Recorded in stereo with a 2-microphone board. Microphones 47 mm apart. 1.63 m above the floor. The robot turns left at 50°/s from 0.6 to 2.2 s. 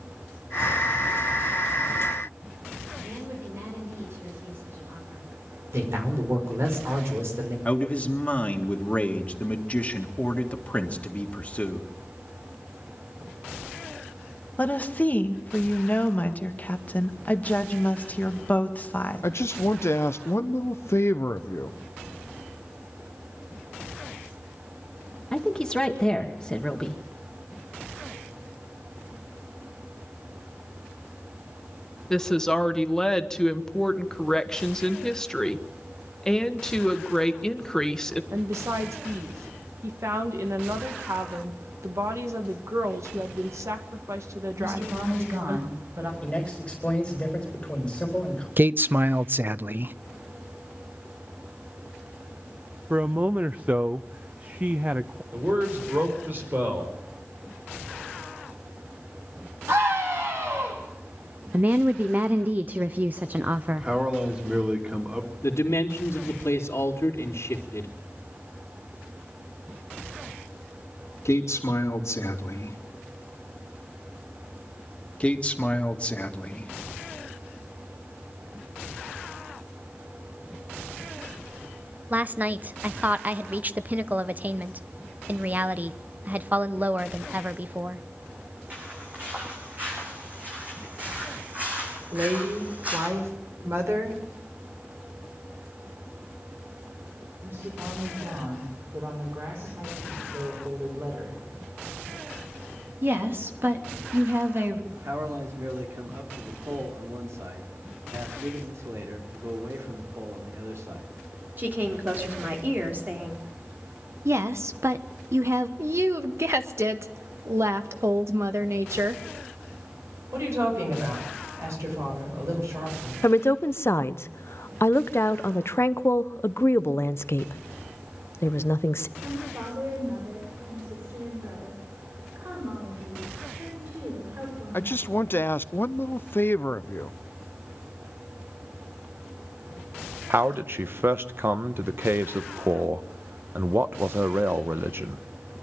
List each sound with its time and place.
3.0 s a woman speaking: 60° right (ahead or behind), 6 m
5.7 s a man speaking: 65° right (ahead or behind), 5.5 m
7.7 s a man speaking: 30° left (ahead or behind), 1.7 m
14.6 s a woman speaking: 30° left (ahead or behind), 1.9 m
19.2 s a man speaking: 65° left (ahead or behind), 0.8 m
25.3 s a woman speaking: 15° left (ahead or behind), 1.5 m
32.1 s a woman speaking: 15° left (ahead or behind), 1.4 m
38.3 s a woman speaking: 85° right, 2.5 m
44.6 s a woman speaking: 65° right (ahead or behind), 8 m
46.2 s a man speaking: 20° left (ahead or behind), 4 m
48.6 s a man speaking: 45° right (ahead or behind), 0.6 m
52.9 s a man speaking: 35° right (ahead or behind), 0.5 m
55.3 s a man speaking: 50° right (ahead or behind), 5 m
59.7 s a scream: 65° right (ahead or behind), 3.5 m
61.5 s a woman speaking: 40° right (ahead or behind), 0.8 m
63.7 s a man speaking: 20° right (ahead or behind), 2.5 m
65.4 s a man speaking: 80° left, 3 m
71.2 s a man speaking: 90° left, 3 m
75.2 s a man speaking: 30° left (ahead or behind), 1.7 m
82.1 s a woman speaking: 35° right (ahead or behind), 0.9 m
88.7 s footsteps: 40° right (ahead or behind), 7.5 m; by 93.1 s 35° right (ahead or behind), 5 m
92.1 s a woman speaking: 70° right (ahead or behind), 4.5 m
97.4 s a woman speaking: 65° right (ahead or behind), 6.5 m
103.0 s a woman speaking: 55° right (ahead or behind), 3 m
104.9 s a man speaking: 70° right (ahead or behind), 3.5 m
111.6 s a woman speaking: 45° right (ahead or behind), 4 m
114.2 s a woman speaking: 75° right (ahead or behind), 1.3 m
115.8 s a woman speaking: 70° right (ahead or behind), 1.6 m
120.3 s a woman speaking: 80° right, 7.5 m
123.2 s a woman speaking: 60° left (ahead or behind), 0.8 m
129.2 s a woman speaking: 55° right (ahead or behind), 8 m
134.7 s a man speaking: 50° left (ahead or behind), 0.6 m
140.3 s a man speaking: 55° right (ahead or behind), 0.9 m